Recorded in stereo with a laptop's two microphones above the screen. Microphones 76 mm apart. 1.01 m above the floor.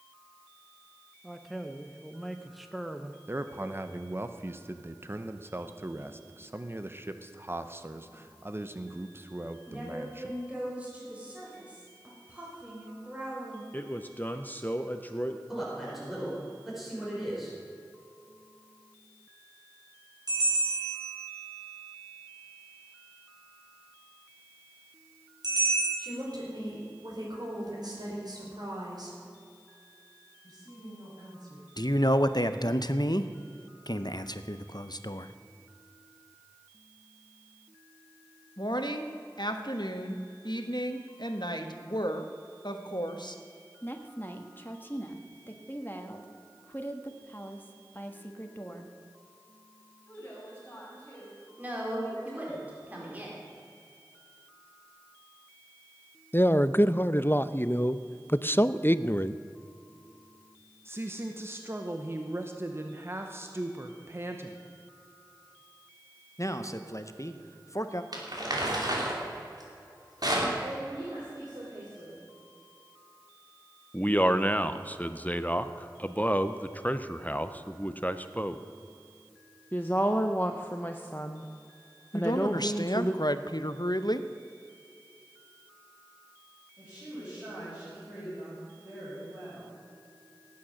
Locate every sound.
1.2 s a man speaking: centre (ahead or behind), 0.5 m
3.3 s a man speaking: 30° right (ahead or behind), 0.7 m
9.7 s a woman speaking: 15° right (ahead or behind), 4 m
13.7 s a man speaking: 20° left (ahead or behind), 0.6 m
15.5 s a man speaking: 5° right (ahead or behind), 4.5 m
20.3 s a bell: 60° right (ahead or behind), 4 m
26.0 s a woman speaking: 60° right (ahead or behind), 5 m
30.4 s a woman speaking: 55° right (ahead or behind), 6.5 m
31.8 s a man speaking: 60° left (ahead or behind), 0.5 m
38.6 s a woman speaking: 70° left (ahead or behind), 1.3 m
43.8 s a woman speaking: 25° left (ahead or behind), 1.5 m
50.1 s a woman speaking: 20° left (ahead or behind), 5 m
51.6 s a woman speaking: 20° right (ahead or behind), 2.5 m
56.3 s a man speaking: 30° left (ahead or behind), 0.5 m
60.9 s a woman speaking: 35° right (ahead or behind), 0.8 m
66.4 s a man speaking: 40° left (ahead or behind), 0.8 m
68.1 s crumpling: 60° right (ahead or behind), 3 m
70.6 s a woman speaking: 50° right (ahead or behind), 4 m
73.9 s a man speaking: 20° left (ahead or behind), 0.6 m
79.7 s a woman speaking: 25° left (ahead or behind), 0.5 m
82.1 s a man speaking: 60° left (ahead or behind), 0.6 m
86.8 s a woman speaking: 15° right (ahead or behind), 6.5 m